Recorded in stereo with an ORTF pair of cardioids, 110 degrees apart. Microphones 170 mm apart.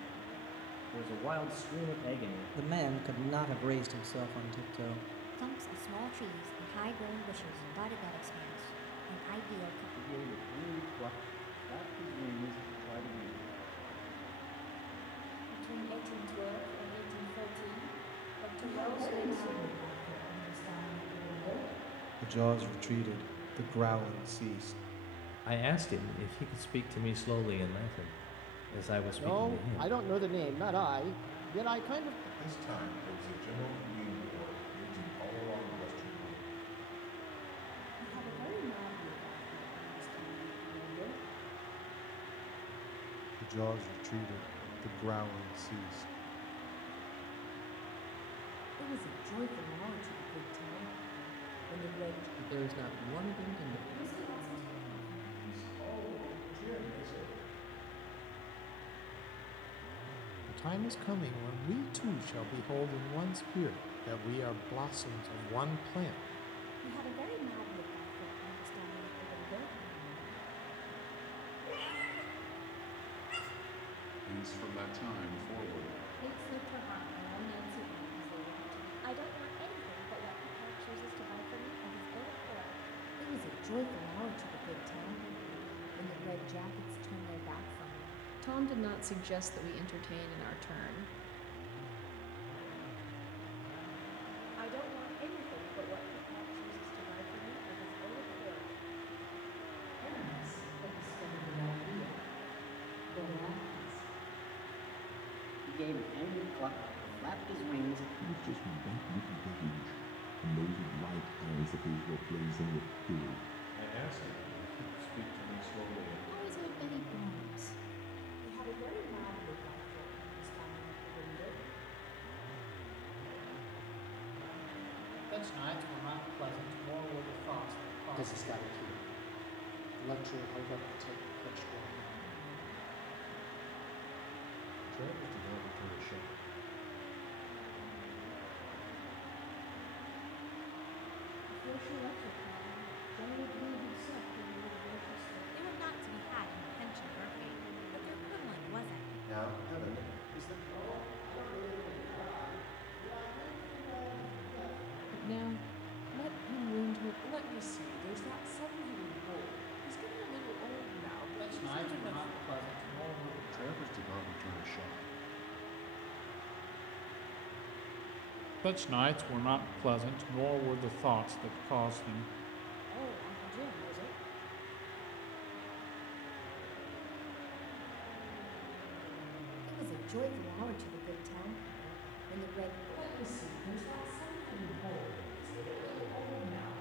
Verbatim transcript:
There was a wild scream of agony. The man could not have raised himself on tiptoe. Clumps of small trees and high-grown bushes dotted that expanse. An ideal couple. The beginning of really plucked back his wings to try to leave. Between eighteen twelve and eighteen fourteen, Doctor Wells The jaws retreated. The growling ceased. I asked him if he could speak to me slowly in Latin, as I was speaking no, to him. No, I don't know the name, not I. Yet I kind of... At this time, there was a general Indian war raging all along the western front. You have a very mild view. The jaws retreated. The growling ceased. It was a joyful launch at the good time. When they read, there is not one of them to know. The time is coming when we too shall behold in one spirit that we are blossoms of one plant. We had a very mild look for understanding of the book. Hence from that time forward. It slipped her heart and all Nancy as they went. I don't want anything but what Papa chooses to buy for me and his own accord. It was a joyful hour to the good town. When the red jackets turned their back from me. Tom did not suggest that we entertain in our turn. I don't want anything but what Papa chooses to buy for me of his own accord. Parents had discovered an idea. The laughs. He gave an angry cluck, flapped his wings. It was just from that little village, and those with light eyes that they were blazing with fear. I asked him if he could speak to me slowly. How is it many bones? He had a very mild look after him, standing at the window. Bench nights were not pleasant, nor were the thoughts that caused. This is got it here. The lecturer held up the tape of French one. Trev was devoted to the show. Before she left her father, General Blue himself gave her a gracious look. They were not to be had in pension Berkeley, but their equivalent was at it. Now, Heaven is the call. But now, let him wound her. Let me see, there's that some little boy. He's getting a little old now, but he's nights were not pleasant. Travers did not return a shot. Such nights were not pleasant, nor were the thoughts that caused them. Oh, Uncle Jim, was it? It was a joyful hour to the good town people when the red... Let me see, there's not something in the hole.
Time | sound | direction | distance
0.9 | a man speaking | 15° right | 0.9 m
2.5 | a man speaking | 35° right | 0.7 m
5.4 | a woman speaking | 50° right | 0.7 m
10.0 | a man speaking | 5° left | 1.3 m
15.5 | a woman speaking | 25° left | 2.5 m
18.6 | a woman speaking | 60° left | 5.5 m
22.2 | a man speaking | 40° right | 0.8 m
25.5 | a man speaking | 45° left | 0.7 m
29.2 | a man speaking | 30° right | 0.5 m
32.2 | a man speaking | 25° left | 4 m
38.0 | a woman speaking | 35° right | 1.5 m
43.4 | a man speaking | 25° left | 0.5 m
48.8 | a woman speaking | 15° left | 1.5 m
52.4 | a man speaking | 30° right | 1.0 m
53.9 | a woman speaking | 60° left | 5.5 m
55.8 | a woman speaking | 50° left | 6.5 m
60.5 | a man speaking | 30° left | 0.5 m
66.8 | a woman speaking | 55° right | 0.8 m
71.7 | a cat meowing | 50° left | 2 m
74.3 | a man speaking | 5° left | 2 m
76.2 | a woman speaking | 45° left | 2.0 m
79.0 | a woman speaking | 30° right | 1.0 m
83.2 | a woman speaking | 20° left | 1.2 m
88.4 | a woman speaking | 70° right | 0.6 m
94.6 | a woman speaking | 15° right | 1.9 m
100.0 | a woman speaking | 20° left | 3.5 m
105.7 | a man speaking | 5° right | 2 m
108.2 | a man speaking | 5° left | 0.6 m
113.8 | a man speaking | 35° left | 1.4 m
116.3 | a woman speaking | 35° left | 1.0 m
118.4 | a woman speaking | 50° left | 3.5 m
125.3 | a man speaking | 30° right | 2.5 m
128.2 | a man speaking | 35° left | 2 m
134.8 | a man speaking | 60° right | 1.1 m
141.5 | a woman speaking | 65° left | 1.8 m
145.5 | a woman speaking | 60° left | 0.7 m
149.3 | a man speaking | 65° left | 2.5 m
150.6 | a man speaking | 55° left | 7.5 m
155.1 | a woman speaking | 35° left | 0.7 m
157.2 | a woman speaking | straight ahead | 1.8 m
161.4 | a man speaking | 35° left | 3.5 m
163.4 | a man speaking | straight ahead | 1.7 m
168.6 | a man speaking | 50° right | 0.7 m
172.9 | a woman speaking | 35° right | 1.0 m
179.7 | a woman speaking | 55° right | 1.3 m
182.9 | a woman speaking | 50° left | 5 m